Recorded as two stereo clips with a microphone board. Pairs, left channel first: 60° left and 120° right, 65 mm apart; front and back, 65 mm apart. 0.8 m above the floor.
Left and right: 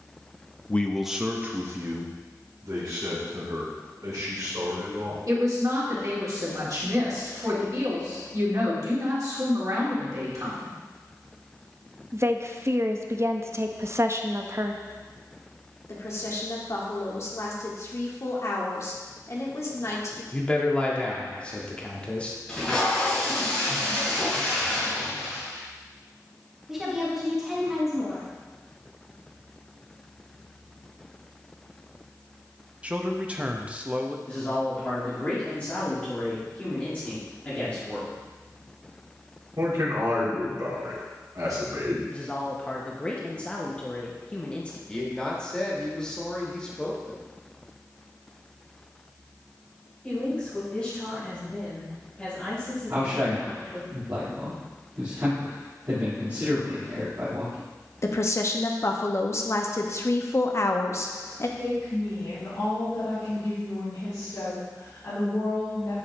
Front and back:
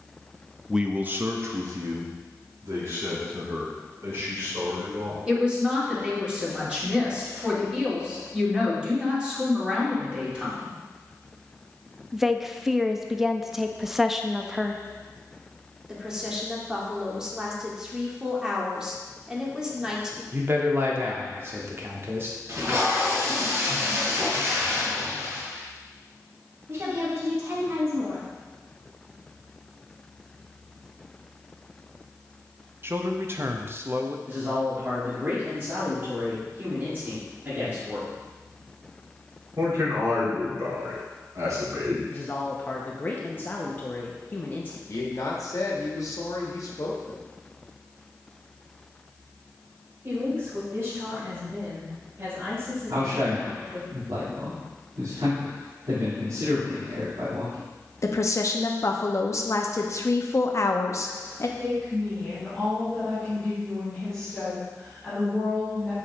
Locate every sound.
0.7 s a man speaking: 105° left, 0.5 m; by 5.2 s 145° right, 3 m
5.3 s a woman speaking: 105° right, 2.5 m
12.1 s a woman speaking: 95° right, 0.5 m
15.9 s a woman speaking: 100° left, 1.5 m
20.3 s a man speaking: 130° left, 1.3 m
22.5 s tape being pulled: 135° left, 3 m
26.7 s a woman speaking: 160° left, 1.3 m
32.8 s a man speaking: 175° right, 0.6 m
34.3 s a woman speaking: 125° left, 2.0 m
39.6 s a man speaking: 145° right, 2 m
42.1 s a woman speaking: 5° left, 0.8 m
44.9 s a man speaking: 15° right, 1.2 m
50.0 s a woman speaking: 130° left, 3 m
52.9 s a man speaking: 170° right, 2.5 m
58.0 s a woman speaking: 25° left, 0.8 m
61.6 s a woman speaking: 80° left, 3 m